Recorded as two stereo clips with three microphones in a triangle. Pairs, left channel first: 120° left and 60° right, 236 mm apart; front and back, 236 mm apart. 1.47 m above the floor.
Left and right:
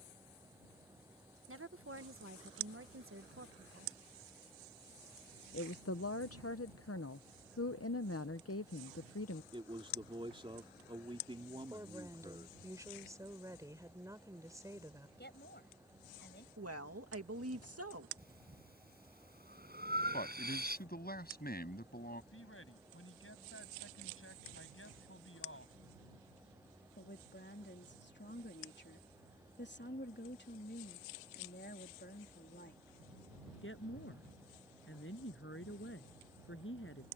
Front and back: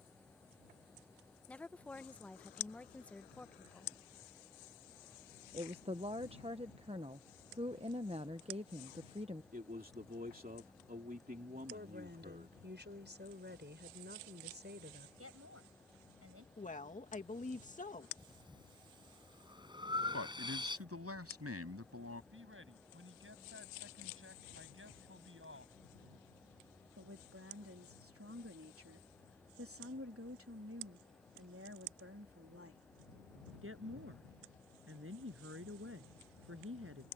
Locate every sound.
1.5 s a woman speaking: 85° right
5.5 s a woman speaking: 120° left
9.5 s a man speaking: 130° right
11.7 s a woman speaking: 135° right
15.2 s a woman speaking: 165° left
16.6 s a woman speaking: 60° right
18.2 s breathing: 110° right
20.1 s a man speaking: 170° left
22.3 s a man speaking: 150° left
27.0 s a woman speaking: 160° left
33.6 s a woman speaking: 155° left